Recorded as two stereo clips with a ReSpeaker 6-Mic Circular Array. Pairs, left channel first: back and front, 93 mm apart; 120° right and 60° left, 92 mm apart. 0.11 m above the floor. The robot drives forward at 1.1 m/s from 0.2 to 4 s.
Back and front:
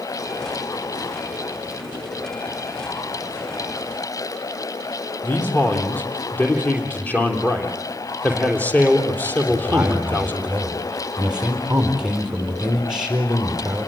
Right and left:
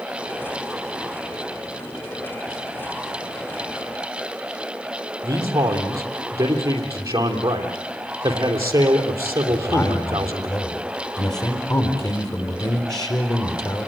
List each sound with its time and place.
5.2 s a man speaking: 110° left, 3 m
9.5 s a man speaking: 80° right, 3 m